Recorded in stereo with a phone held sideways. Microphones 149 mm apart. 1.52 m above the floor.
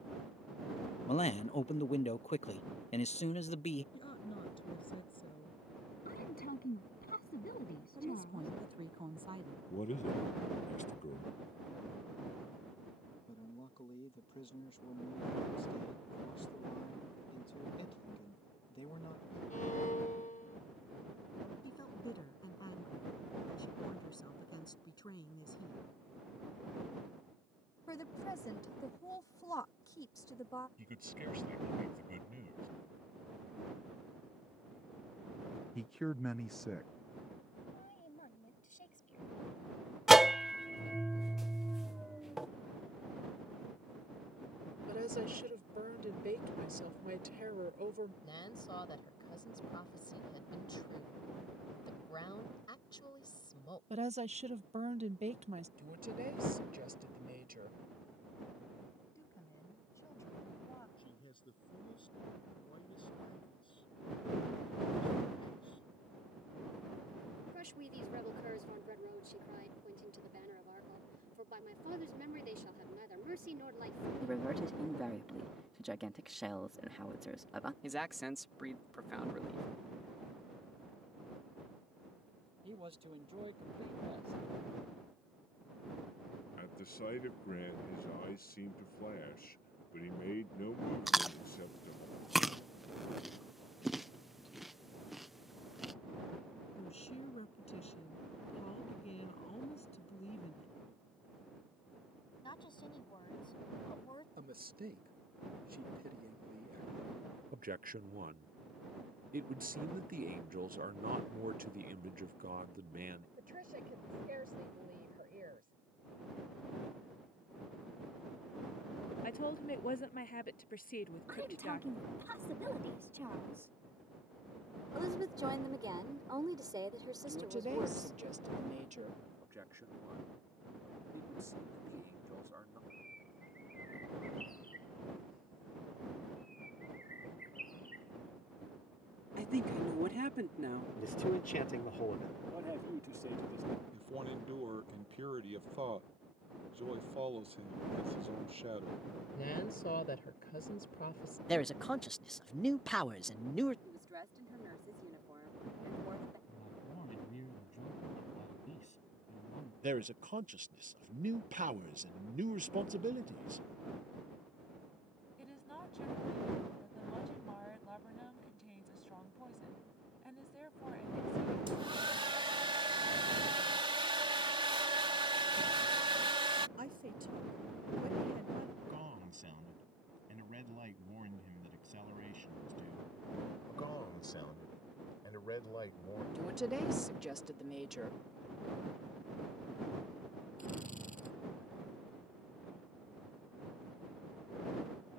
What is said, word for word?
Milan opened the window quickly, and as soon as the bee... You ought not to have said so. I am talking possibilities. At this point, the three coincided. What is it? asked the girl. But unluckily, the prisoners were moved instead across the line into Ettringen. They were not... He felt bitter and angry. She warned herself against betraying this heat. For the present, the whole flock keeps to the box. He could scarcely believe the good news. He cured many sick. I am monument to Shakespeare. But as I should have burned and baked myself, my terror over... Nan saw that her cousin's prophecy had been true. The ground actually smoked. But as I should have burned and baked myself... Do it today, suggested the Major. Do come in, children, walk. She has the fullest, whitest eyes. Crush we these rebel curs on Red Road, she cried, pointing to the banner of Arkle. For by my father's memory they shall have neither mercy nor life. He reverted invariably to gigantic shells and howitzers of a... His accents breathed profound relief. He was to enjoy complete rest. At the sight of Grant, his eyes seemed to flash, but he made no movement except to... Through sheer repetition, Paul began almost to believe in it. Not just any words, but words... A mistake, she pityingly echoed. Objection one. It would seem that the angels are not more to the image of God than man. Patricia could scarcely believe her ears. I told him it wasn't my habit to proceed with cryptic doctrine. I'm talking possibilities, Charles. Elizabeth joined them again, only to say that her sister was worse. Suggested the Major. Objection one. It would seem that the angels are not... I think I know what happened now. It is too enchanting, the whole of it. What have you to say to this? If one endure in purity of thought, joy follows him as his own shadow. Nan saw that her cousin's prophecy... There is a consciousness of new powers and newer... She was dressed in her nurse's uniform and wore the... Born and reared and drunken by a beast. There is a consciousness of new powers and new responsibilities. It is not generally known that the much admired laburnum contains a strong poison, and is therefore an exceeding... I say to you, when he had not... Gong sounded, and a red light warned him that acceleration was due. A gong sounded, and a red light warned... Do it today, suggested the Major.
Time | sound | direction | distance
1.1 | a man speaking | 50° left (ahead or behind) | ?
3.9 | a woman speaking | 35° left (ahead or behind) | ?
6.0 | a woman speaking | 85° left | ?
8.0 | a woman speaking | 35° right (ahead or behind) | ?
9.7 | a man speaking | 55° left (ahead or behind) | ?
13.3 | a man speaking | 35° left (ahead or behind) | ?
19.5 | a violin | 55° left (ahead or behind) | ?
21.6 | a woman speaking | 25° left (ahead or behind) | ?
27.9 | a woman speaking | 25° left (ahead or behind) | ?
30.8 | a man speaking | 75° right (ahead or behind) | ?
35.8 | a man speaking | 5° left (ahead or behind) | ?
37.7 | a woman speaking | 60° left (ahead or behind) | ?
40.1 | a bell | 5° right (ahead or behind) | ?
44.9 | a woman speaking | 85° right | ?
48.2 | a woman speaking | 30° left (ahead or behind) | ?
53.9 | a woman speaking | 50° right (ahead or behind) | ?
55.8 | a woman speaking | 80° right | ?
59.1 | a woman speaking | 20° left (ahead or behind) | ?
61.0 | a man speaking | 35° left (ahead or behind) | ?
67.5 | a woman speaking | 75° right (ahead or behind) | ?
74.2 | a man speaking | 5° right (ahead or behind) | ?
77.8 | a man speaking | centre (ahead or behind) | ?
82.6 | a man speaking | 40° right (ahead or behind) | ?
86.6 | a man speaking | 85° left | ?
91.1 | chewing | centre (ahead or behind) | ?
96.8 | a woman speaking | 45° left (ahead or behind) | ?
102.4 | a woman speaking | 30° left (ahead or behind) | ?
104.4 | a man speaking | 85° right | ?
107.5 | a man speaking | 70° right (ahead or behind) | ?
113.4 | a woman speaking | 75° right (ahead or behind) | ?
119.2 | a woman speaking | 70° left (ahead or behind) | ?
121.3 | a woman speaking | 15° right (ahead or behind) | ?
125.0 | a woman speaking | 25° right (ahead or behind) | ?
127.3 | a woman speaking | 50° right (ahead or behind) | ?
129.4 | a man speaking | 20° right (ahead or behind) | ?
132.9 | a bird | 70° left (ahead or behind) | ?
139.4 | a woman speaking | 90° right | ?
141.0 | a man speaking | 70° left (ahead or behind) | ?
142.5 | a man speaking | 20° right (ahead or behind) | ?
143.9 | a man speaking | 40° right (ahead or behind) | ?
149.3 | a woman speaking | 90° left | ?
151.5 | a man speaking | 5° left (ahead or behind) | ?
153.8 | a woman speaking | 25° right (ahead or behind) | ?
156.5 | a man speaking | 50° left (ahead or behind) | ?
159.8 | a man speaking | 60° right (ahead or behind) | ?
165.4 | a woman speaking | centre (ahead or behind) | ?
171.7 | a hair dryer | 35° right (ahead or behind) | ?
176.8 | a woman speaking | 70° right (ahead or behind) | ?
178.8 | a man speaking | 60° right (ahead or behind) | ?
183.7 | a man speaking | 30° left (ahead or behind) | ?
186.3 | a woman speaking | centre (ahead or behind) | ?
190.6 | a drill | 60° left (ahead or behind) | ?